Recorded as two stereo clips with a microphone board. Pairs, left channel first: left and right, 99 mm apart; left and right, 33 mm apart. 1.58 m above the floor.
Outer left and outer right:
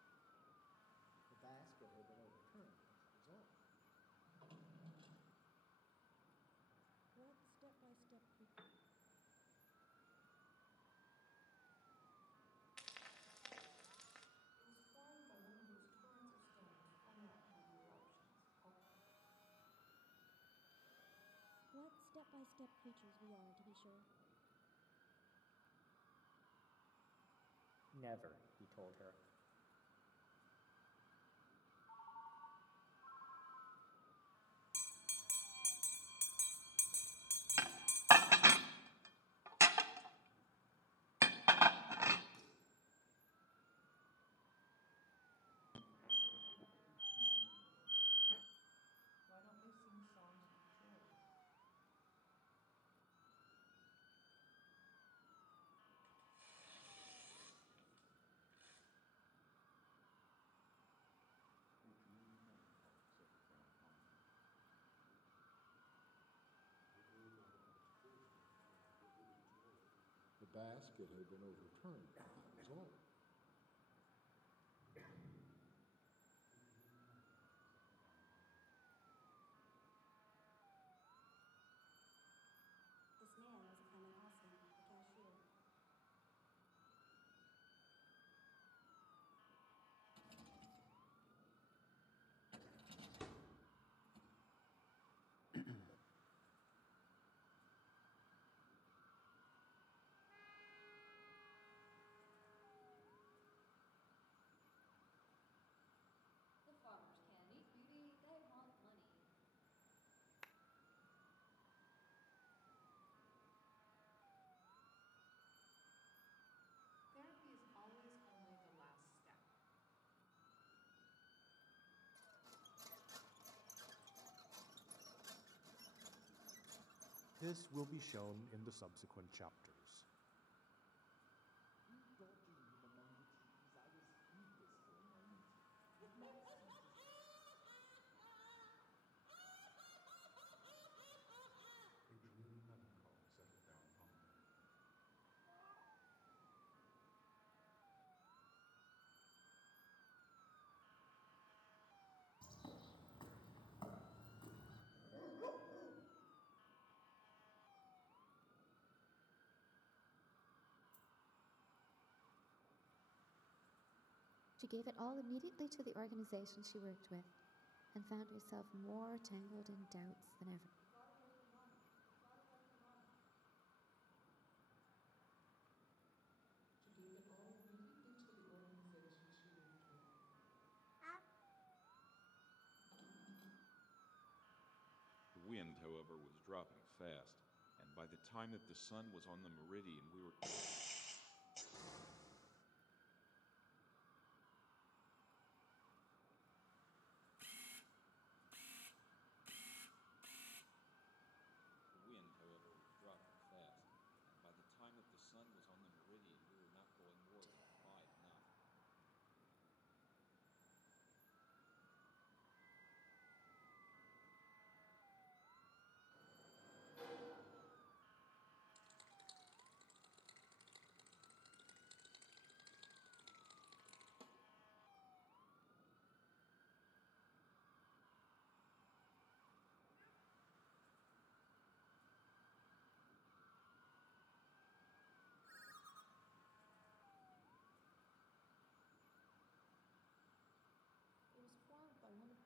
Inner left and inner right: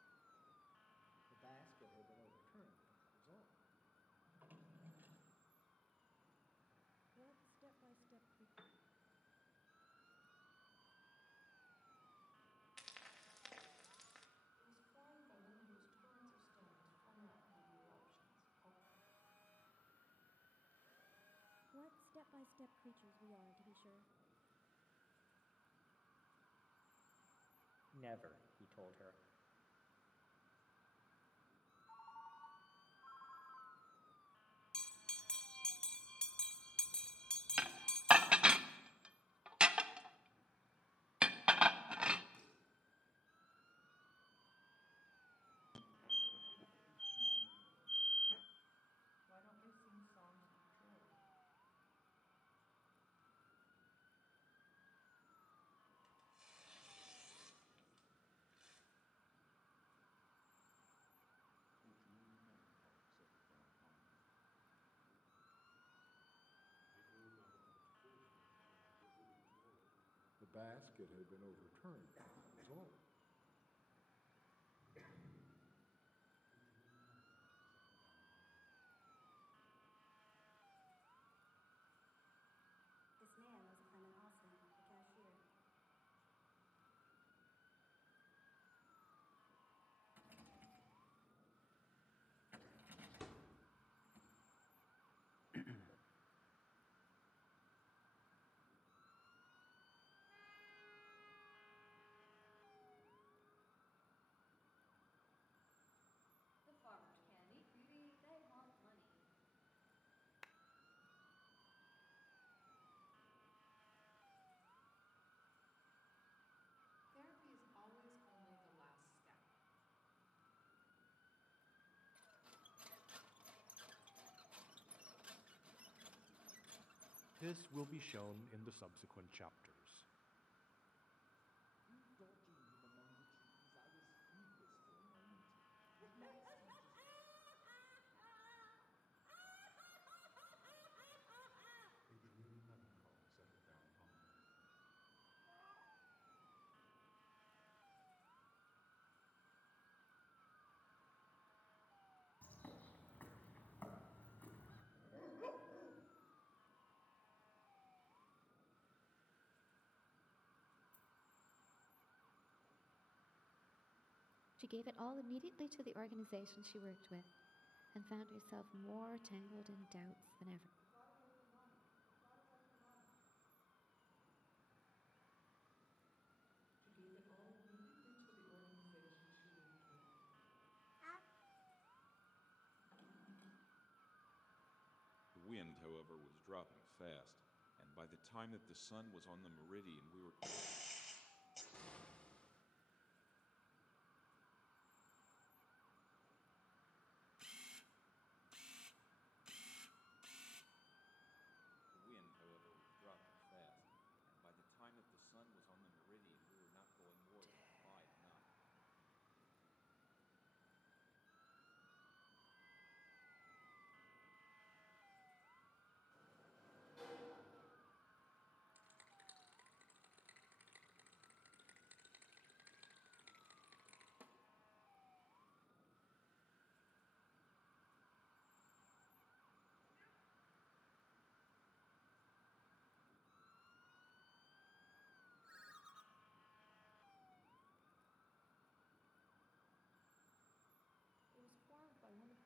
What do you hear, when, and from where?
1.3 s a man speaking: 40° left (ahead or behind), 2 m
4.2 s a drawer: 60° right (ahead or behind), 4 m
7.2 s a woman speaking: 55° right (ahead or behind), 1.1 m
8.6 s a piano: 10° right (ahead or behind), 2.5 m
12.8 s frying: 5° left (ahead or behind), 3 m
14.6 s a woman speaking: 20° right (ahead or behind), 5.5 m
18.8 s a phone buzzing: 85° left, 6.5 m
21.7 s a woman speaking: 60° right (ahead or behind), 0.5 m
27.9 s a man speaking: 35° right (ahead or behind), 1.1 m
31.9 s a ringtone: 55° left (ahead or behind), 3 m
34.7 s a bell: 25° left (ahead or behind), 0.7 m
37.6 s dishes clattering: 25° right (ahead or behind), 0.7 m
42.3 s dishes clattering: 40° left (ahead or behind), 7 m
45.8 s a fire alarm: 15° left (ahead or behind), 0.6 m
49.3 s a woman speaking: 65° left (ahead or behind), 3.5 m
56.0 s tearing paper: 20° right (ahead or behind), 3.5 m
61.8 s a man speaking: 20° right (ahead or behind), 3 m
66.9 s a man speaking: 50° right (ahead or behind), 5.5 m
70.4 s a man speaking: 65° right (ahead or behind), 1.3 m
72.2 s a cough: 10° right (ahead or behind), 5 m
76.5 s a man speaking: 15° right (ahead or behind), 5.5 m
83.2 s a woman speaking: 60° right (ahead or behind), 5 m
90.2 s a rattle: 65° right (ahead or behind), 5.5 m
93.2 s a thud: 5° left (ahead or behind), 2 m
95.5 s throat clearing: 50° left (ahead or behind), 0.5 m
100.3 s a trumpet: 5° right (ahead or behind), 4 m
106.7 s a woman speaking: 60° left (ahead or behind), 4.5 m
110.4 s a clap: centre (ahead or behind), 0.5 m
117.1 s a woman speaking: 5° left (ahead or behind), 5 m
122.2 s cutlery clinking: 35° right (ahead or behind), 0.9 m
127.4 s a man speaking: 40° right (ahead or behind), 0.5 m
131.9 s a man speaking: 25° left (ahead or behind), 1.8 m
136.0 s laughter: 70° right (ahead or behind), 5.5 m
142.1 s a man speaking: centre (ahead or behind), 5.5 m
145.5 s a cat meowing: 50° right (ahead or behind), 1.4 m
152.4 s a bird: 55° left (ahead or behind), 3.5 m
154.9 s a dog barking: 40° left (ahead or behind), 2.5 m
160.9 s a dropped coin: 50° right (ahead or behind), 1.7 m
164.6 s a woman speaking: 35° right (ahead or behind), 0.5 m
170.8 s a woman speaking: 15° left (ahead or behind), 7.5 m
176.8 s a woman speaking: 50° left (ahead or behind), 5.5 m
181.0 s a child speaking: 5° right (ahead or behind), 0.6 m
182.8 s a drawer: 65° left (ahead or behind), 3.5 m
185.3 s a man speaking: 10° left (ahead or behind), 0.6 m
190.4 s breaking glass: centre (ahead or behind), 8 m
191.7 s an explosion: 35° left (ahead or behind), 1.1 m
197.4 s a camera shutter: 20° right (ahead or behind), 0.9 m
201.9 s a man speaking: 75° left (ahead or behind), 1.3 m
207.4 s whispering: 50° right (ahead or behind), 1.9 m
212.5 s a flute: 30° right (ahead or behind), 4 m
216.1 s a sliding door: 10° left (ahead or behind), 7.5 m
218.8 s a finger snap: 60° right (ahead or behind), 4.5 m
224.2 s a snare drum: 60° right (ahead or behind), 1.9 m
229.9 s a child speaking: 45° left (ahead or behind), 9 m
235.4 s a ringtone: 25° right (ahead or behind), 2 m
241.3 s a woman speaking: 50° right (ahead or behind), 1.6 m